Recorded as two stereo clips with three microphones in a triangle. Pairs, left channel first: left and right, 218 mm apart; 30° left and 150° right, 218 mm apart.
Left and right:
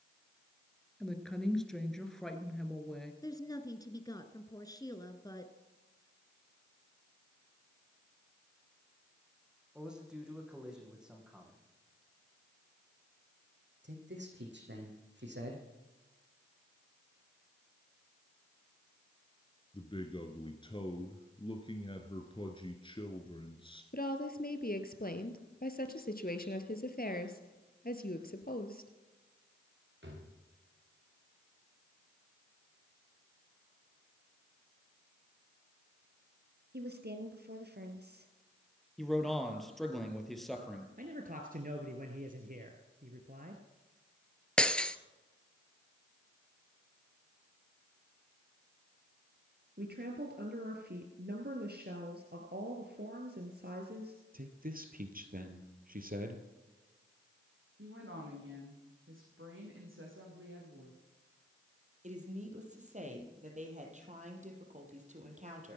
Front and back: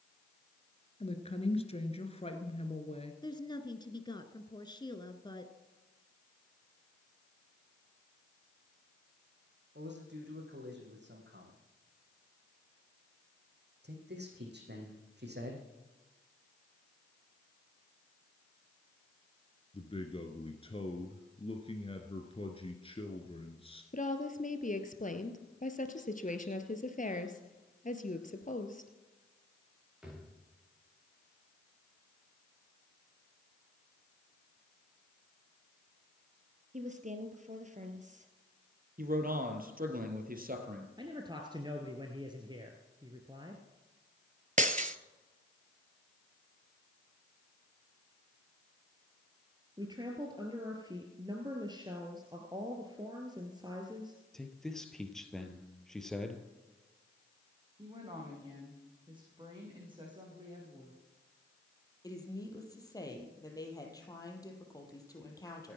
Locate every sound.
1.0 s a woman speaking: 5° left, 1.9 m
3.2 s a woman speaking: 50° left, 1.4 m
9.8 s a man speaking: 175° right, 5 m
13.8 s a man speaking: 115° right, 5 m
19.7 s a man speaking: 55° left, 1.4 m
23.9 s a woman speaking: 65° left, 1.9 m
30.0 s a drawer: 65° right, 9 m
36.7 s a woman speaking: 105° right, 2.5 m
39.0 s a man speaking: straight behind, 2.5 m
41.0 s a man speaking: 90° right, 1.8 m
44.6 s breaking glass: 175° left, 0.8 m
49.8 s a woman speaking: 85° right, 2 m
54.3 s a man speaking: 55° right, 2.5 m
57.8 s a woman speaking: 85° right, 7.5 m
62.0 s a woman speaking: 40° right, 3.5 m